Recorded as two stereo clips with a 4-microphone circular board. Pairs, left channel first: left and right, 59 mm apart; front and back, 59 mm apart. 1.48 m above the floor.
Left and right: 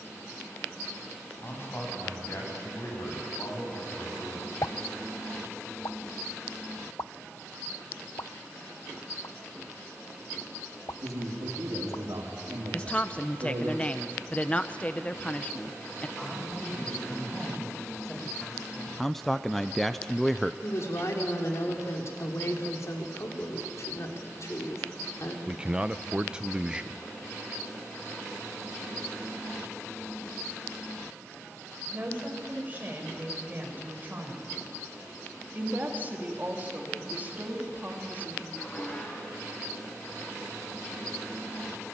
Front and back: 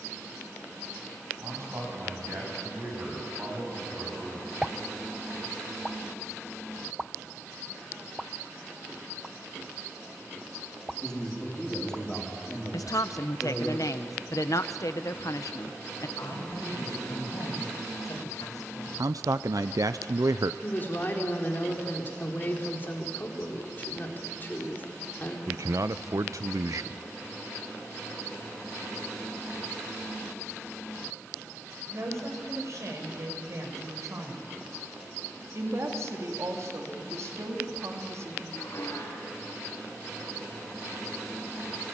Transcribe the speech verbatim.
Talk about my dad's lawyer, Pablo Escobar. Miss Thompson had taken a name, but had not stated their punishment. Comstock and I dashed into a herd. He was riding on an elephant away from some cocoa trees. We cannot afford to lose you. No sentiment of shame gave damage to triumph. In that city also he bestowed upon his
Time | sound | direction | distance
1.4 | a man speaking | 140° left | 8 m
4.6 | a pop | 90° left | 0.6 m
11.0 | a man speaking | 80° right | 4 m
12.7 | a woman speaking | 20° left | 0.9 m
16.2 | a woman speaking | 15° left | 6.5 m
19.0 | a man speaking | 175° left | 0.6 m
20.6 | a woman speaking | 55° left | 3.5 m
25.5 | a man speaking | 160° right | 0.7 m
31.9 | a woman speaking | 150° right | 6 m
35.5 | a woman speaking | 150° right | 3 m
38.5 | dishes clattering | 30° left | 9 m